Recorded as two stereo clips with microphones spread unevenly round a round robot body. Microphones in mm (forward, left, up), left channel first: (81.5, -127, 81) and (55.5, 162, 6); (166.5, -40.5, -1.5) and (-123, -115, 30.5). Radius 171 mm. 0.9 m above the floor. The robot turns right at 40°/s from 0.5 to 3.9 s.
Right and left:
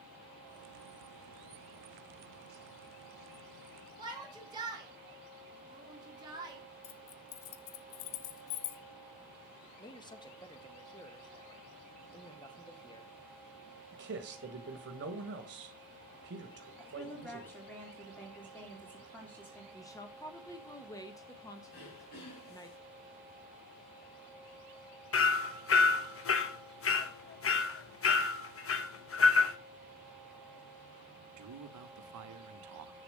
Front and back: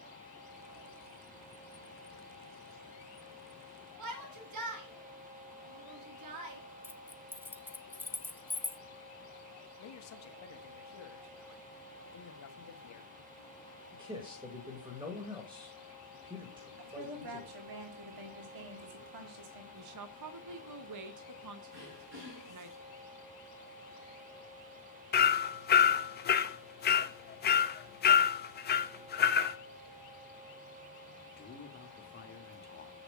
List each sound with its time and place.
4.0 s a shout: 165° left, 1.9 m
6.8 s keys jangling: 80° right, 0.8 m
9.8 s a man speaking: 5° right, 1.6 m
13.9 s a man speaking: 115° left, 1.5 m
16.8 s a woman speaking: 175° right, 2.5 m
19.7 s a woman speaking: 175° right, 1.1 m
21.7 s throat clearing: 115° right, 4.5 m
25.1 s hammering: 35° right, 1.1 m
31.4 s a man speaking: 75° left, 1.1 m